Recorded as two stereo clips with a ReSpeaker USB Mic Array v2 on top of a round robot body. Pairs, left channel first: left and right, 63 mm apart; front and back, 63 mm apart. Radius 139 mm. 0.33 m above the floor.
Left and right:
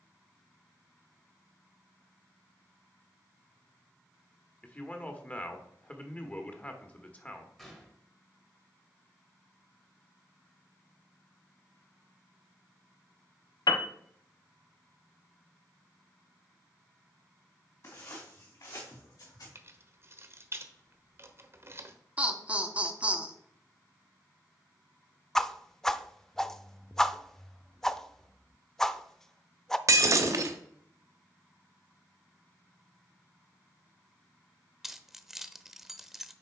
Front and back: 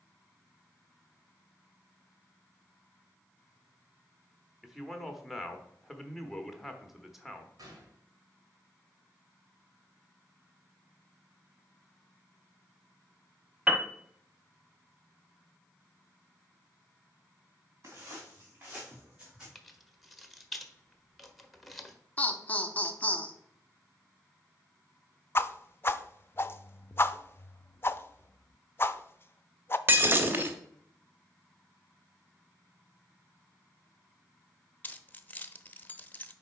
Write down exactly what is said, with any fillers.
If you went off now, heaven knew what would happen to the town.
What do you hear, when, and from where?
4.6 s a man speaking: 100° left, 1.3 m
7.6 s a gunshot: 175° left, 2.5 m
13.7 s a piano: 105° left, 0.6 m
17.8 s footsteps: 135° left, 3 m; by 19.4 s 100° left, 4.5 m
19.6 s keys jangling: 90° right, 1.1 m
22.2 s laughter: 40° right, 1.1 m
25.4 s a whoosh: 15° left, 0.6 m
29.9 s breaking glass: 125° right, 0.9 m
34.8 s keys jangling: 10° right, 0.8 m